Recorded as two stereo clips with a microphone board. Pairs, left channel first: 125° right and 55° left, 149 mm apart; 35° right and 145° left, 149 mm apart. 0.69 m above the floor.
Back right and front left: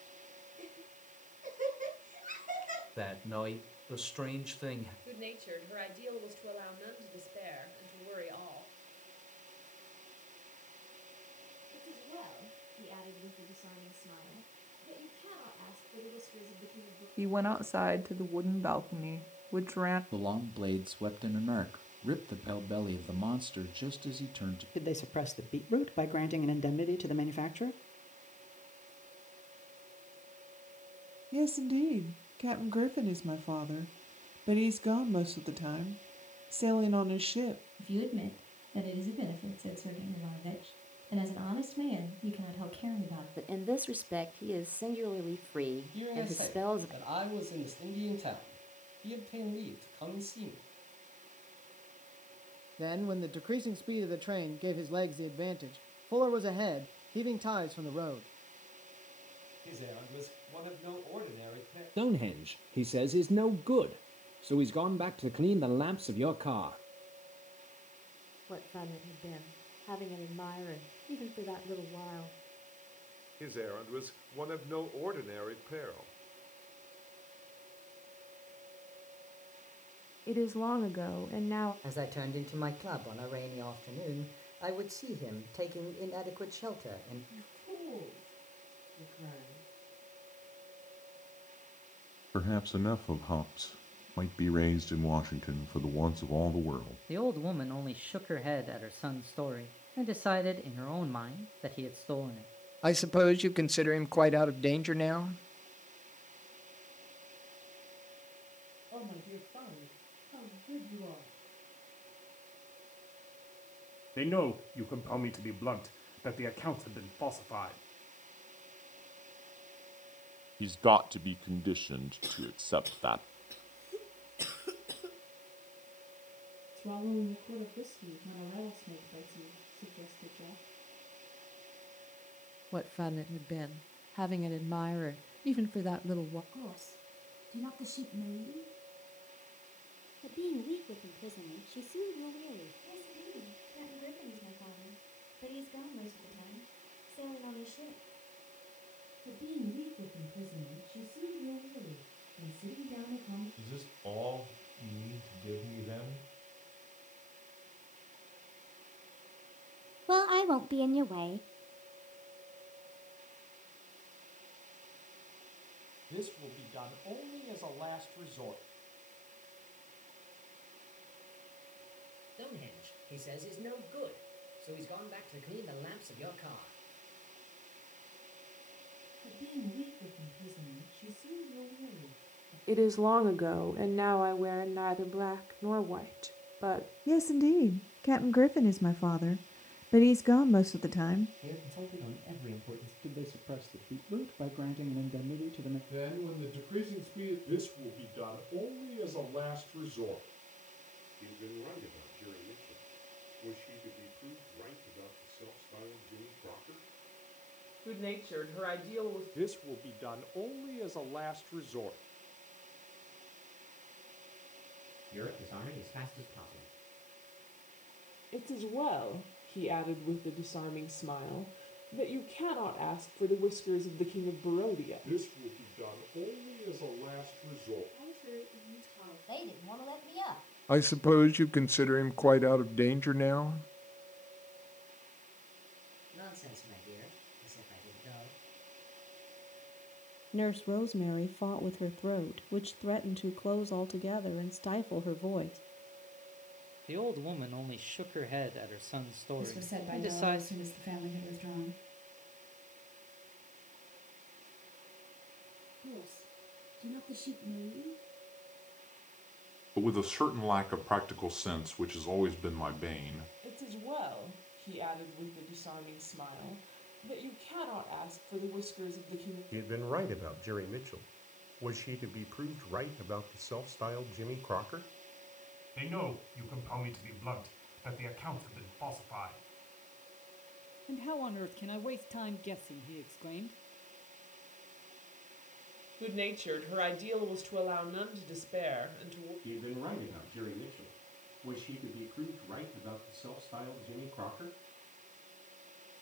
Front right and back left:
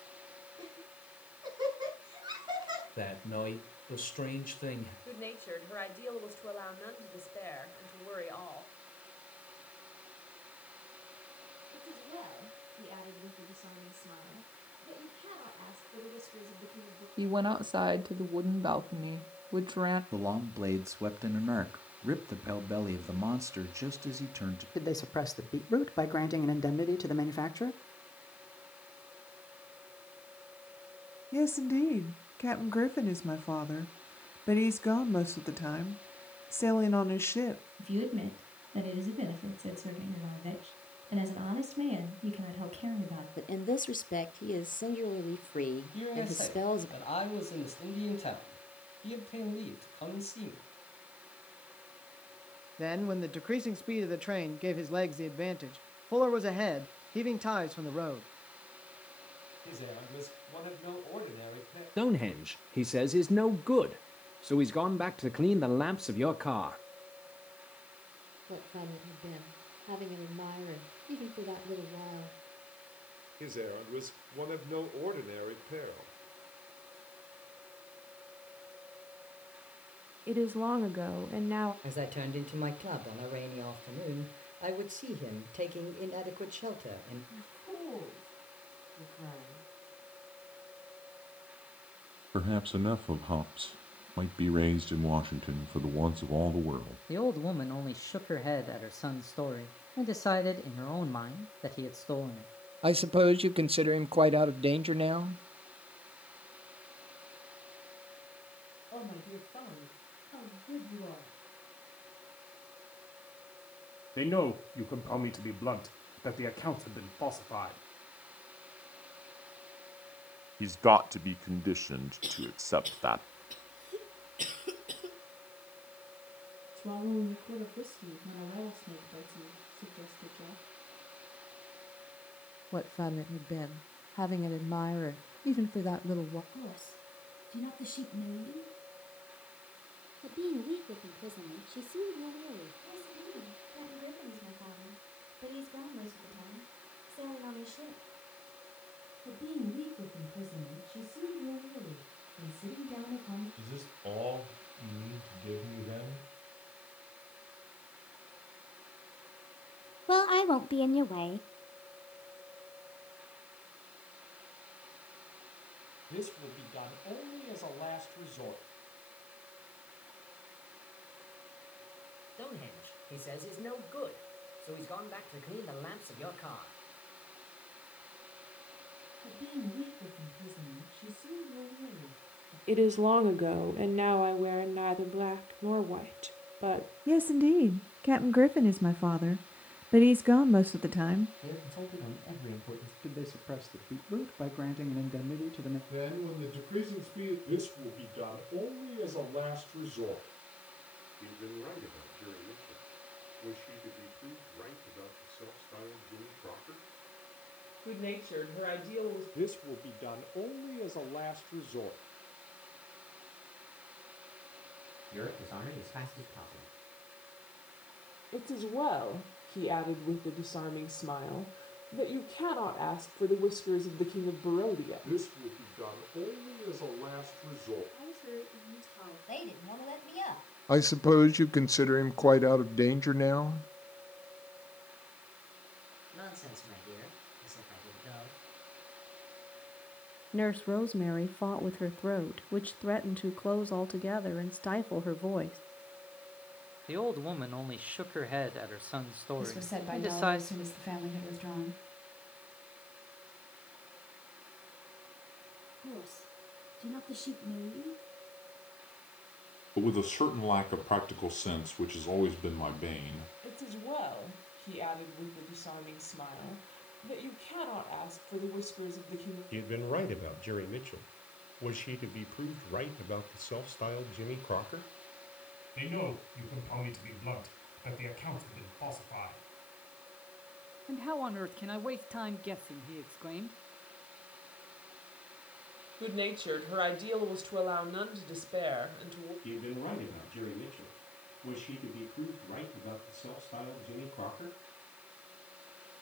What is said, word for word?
That night, a strange thing. Good-natured, her ideal was to allow none to despair and to worry all. It's as well, he added with a disarming smile, that you cannot ask for the whiskers of the king of the... He went outside to the wooden balcony, which ran... The long blade swept in an arc, ripped the pale belly of the monster just as he turned to... Did they suppress the beetroot by granting an indemnity to the manufacturer? Yes, indeed. Captain Griffin is my father, but he's gone most of the time, sailing on his ship. If you admit that it is a benefit, said Sergei Ivanovich, then as an honest man, you cannot help caring about it. But in this respect, he is singularly free. Hearing I say spells... that I was in this Indian town, he obtained leave to come and see me. Then, when the decreasing speed of the train gave his legs the advantage, Fuller was ahead, heaving ties from the road. His errand was one of no ordinary care. Stonehenge, he says, is no good, so he's gone back to clean the lamps of your car. What fun it had been, having an admirer, even for that little while. His errand was one of no ordinary peril. It is long ago, and now... As I turned into my club on a rainy afternoon, I would see him taking inadequate shelter and... Fools! Perhaps enough of hops might be raised in Washington for the wants of all the world. The old woman only shook her head at her son's story and decided in her own mind that he had stolen it. I suppose you consider him quite out of danger now? Oh, my dear son, how good you are. They know, you compel me to be blunt, that the accounts have been falsified. He's got to be conditioned to accept that. Swallowing a quart of whiskey when a rattlesnake bites you, suggested Jack. What fun it had been, having an admirer, even for that little while. Of course. Do not the sheep know you? But being weak with imprisonment, she soon grew weary. Yes, indeed. Captain Griffin is my father, but he's gone most of the time, sailing on his ship. But being weak with imprisonment, she soon grew weary, and sitting down upon... Is this all you need to give me, then? Well, I won't be in your way. This will be done only as a last resort. Stonehenge, he says, is no good, so he's gone back to clean the lamps of your car. But being weak with imprisonment, she soon grew weary. It is long ago, and now I wear neither black nor white, but... Yes, indeed. Captain Griffin is my father, but he's gone most of the time. They are consulted on every important... Did they suppress the beetroot by granting an indemnity to the... Then, when the decreasing speed... This will be done only as a last resort. You've been right about Jerry Mitchell. Was she to be proved right about the self-styled Julie Crocker? Good-natured, her ideal was... This will be done only as a last resort. Europe disarming as fast as possible. It's as well, he added with a disarming smile, that you cannot ask for the whiskers of the King of Barodia. This will be done only as a last resort. They didn't want to let me up. I suppose you consider him quite out of danger now? Nonsense, my dear. As if I didn't know. Nurse Rosemary fought with her throat, which threatened to close altogether and stifle her voice. The old woman only shook her head at her son's story. This was said by Dollar as soon as the family had withdrawn. Of course. Do not the sheep know you? But with a certain lack of practical sense, which has always been my bane. It's as well, he added with a disarming smile, that you cannot ask for the whiskers of the King of... He had been right about Jerry Mitchell. Was she to be proved right about the self-styled Jimmy Crocker? They know, you compel me to be blunt, that the accounts have been falsified. And how on earth can I waste time guessing, he exclaimed. Good-natured, her ideal was to allow none to despair and to... He had been right about Jerry Mitchell. Was she to be proved right about the self-styled Jimmy Crocker?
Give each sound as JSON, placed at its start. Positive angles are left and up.
{"t": 0.6, "sound": "laughter", "azimuth_deg": 85, "distance_m": 7.5}
{"t": 3.0, "sound": "a man speaking", "azimuth_deg": -30, "distance_m": 3.0}
{"t": 5.0, "sound": "a woman speaking", "azimuth_deg": 40, "distance_m": 3.0}
{"t": 11.7, "sound": "a woman speaking", "azimuth_deg": 95, "distance_m": 8.5}
{"t": 17.2, "sound": "a woman speaking", "azimuth_deg": 115, "distance_m": 1.1}
{"t": 20.1, "sound": "a man speaking", "azimuth_deg": 85, "distance_m": 1.3}
{"t": 24.8, "sound": "a man speaking", "azimuth_deg": -95, "distance_m": 1.2}
{"t": 31.3, "sound": "a woman speaking", "azimuth_deg": 30, "distance_m": 1.2}
{"t": 37.8, "sound": "a woman speaking", "azimuth_deg": 105, "distance_m": 4.0}
{"t": 43.4, "sound": "a woman speaking", "azimuth_deg": -25, "distance_m": 1.2}
{"t": 45.9, "sound": "a man speaking", "azimuth_deg": 10, "distance_m": 4.0}
{"t": 52.8, "sound": "a man speaking", "azimuth_deg": 65, "distance_m": 0.7}
{"t": 59.6, "sound": "a man speaking", "azimuth_deg": 15, "distance_m": 5.0}
{"t": 62.0, "sound": "a man speaking", "azimuth_deg": 60, "distance_m": 0.6}
{"t": 68.5, "sound": "a woman speaking", "azimuth_deg": 160, "distance_m": 2.0}
{"t": 73.4, "sound": "a man speaking", "azimuth_deg": 135, "distance_m": 1.9}
{"t": 80.3, "sound": "a woman speaking", "azimuth_deg": -165, "distance_m": 0.9}
{"t": 81.8, "sound": "a man speaking", "azimuth_deg": 120, "distance_m": 2.5}
{"t": 87.3, "sound": "a woman speaking", "azimuth_deg": 45, "distance_m": 6.5}
{"t": 92.3, "sound": "a man speaking", "azimuth_deg": 180, "distance_m": 0.9}
{"t": 97.1, "sound": "a man speaking", "azimuth_deg": -10, "distance_m": 0.9}
{"t": 102.8, "sound": "a man speaking", "azimuth_deg": 150, "distance_m": 0.6}
{"t": 108.9, "sound": "a man speaking", "azimuth_deg": 15, "distance_m": 4.0}
{"t": 114.2, "sound": "a man speaking", "azimuth_deg": -70, "distance_m": 1.3}
{"t": 120.6, "sound": "a man speaking", "azimuth_deg": 90, "distance_m": 0.6}
{"t": 122.2, "sound": "a cough", "azimuth_deg": 125, "distance_m": 1.9}
{"t": 126.8, "sound": "a woman speaking", "azimuth_deg": 95, "distance_m": 9.0}
{"t": 132.7, "sound": "a woman speaking", "azimuth_deg": -35, "distance_m": 0.9}
{"t": 136.5, "sound": "a woman speaking", "azimuth_deg": -15, "distance_m": 5.5}
{"t": 140.2, "sound": "a woman speaking", "azimuth_deg": -165, "distance_m": 1.9}
{"t": 142.8, "sound": "a woman speaking", "azimuth_deg": -160, "distance_m": 4.0}
{"t": 149.2, "sound": "a woman speaking", "azimuth_deg": 55, "distance_m": 4.0}
{"t": 153.6, "sound": "a man speaking", "azimuth_deg": 110, "distance_m": 4.0}
{"t": 160.1, "sound": "a woman speaking", "azimuth_deg": 10, "distance_m": 0.9}
{"t": 166.1, "sound": "a man speaking", "azimuth_deg": 0, "distance_m": 3.5}
{"t": 172.4, "sound": "a man speaking", "azimuth_deg": 40, "distance_m": 4.0}
{"t": 179.2, "sound": "a woman speaking", "azimuth_deg": 90, "distance_m": 5.0}
{"t": 182.7, "sound": "a woman speaking", "azimuth_deg": 120, "distance_m": 1.5}
{"t": 187.1, "sound": "a woman speaking", "azimuth_deg": -155, "distance_m": 0.6}
{"t": 191.4, "sound": "a man speaking", "azimuth_deg": 20, "distance_m": 5.0}
{"t": 193.0, "sound": "a man speaking", "azimuth_deg": 50, "distance_m": 1.4}
{"t": 195.9, "sound": "a man speaking", "azimuth_deg": 105, "distance_m": 8.5}
{"t": 197.5, "sound": "a man speaking", "azimuth_deg": 105, "distance_m": 7.5}
{"t": 201.2, "sound": "a man speaking", "azimuth_deg": 45, "distance_m": 10.0}
{"t": 207.8, "sound": "a woman speaking", "azimuth_deg": -45, "distance_m": 3.0}
{"t": 209.3, "sound": "a man speaking", "azimuth_deg": -35, "distance_m": 1.1}
{"t": 215.1, "sound": "a man speaking", "azimuth_deg": 70, "distance_m": 5.0}
{"t": 218.3, "sound": "a woman speaking", "azimuth_deg": -90, "distance_m": 1.6}
{"t": 225.0, "sound": "a man speaking", "azimuth_deg": 75, "distance_m": 7.0}
{"t": 227.9, "sound": "a woman speaking", "azimuth_deg": 55, "distance_m": 9.5}
{"t": 229.3, "sound": "a woman speaking", "azimuth_deg": -65, "distance_m": 3.0}
{"t": 230.7, "sound": "a man speaking", "azimuth_deg": -70, "distance_m": 0.6}
{"t": 236.1, "sound": "a man speaking", "azimuth_deg": 60, "distance_m": 8.0}
{"t": 240.3, "sound": "a woman speaking", "azimuth_deg": -110, "distance_m": 0.8}
{"t": 246.9, "sound": "a man speaking", "azimuth_deg": 65, "distance_m": 1.2}
{"t": 249.4, "sound": "a woman speaking", "azimuth_deg": 50, "distance_m": 3.5}
{"t": 255.8, "sound": "a woman speaking", "azimuth_deg": 55, "distance_m": 8.5}
{"t": 259.8, "sound": "a man speaking", "azimuth_deg": -30, "distance_m": 1.8}
{"t": 263.4, "sound": "a woman speaking", "azimuth_deg": 10, "distance_m": 3.5}
{"t": 269.5, "sound": "a man speaking", "azimuth_deg": -15, "distance_m": 2.0}
{"t": 275.8, "sound": "a man speaking", "azimuth_deg": -25, "distance_m": 6.0}
{"t": 280.9, "sound": "a man speaking", "azimuth_deg": -135, "distance_m": 1.2}
{"t": 286.0, "sound": "a woman speaking", "azimuth_deg": 90, "distance_m": 2.5}
{"t": 289.4, "sound": "a man speaking", "azimuth_deg": 0, "distance_m": 5.5}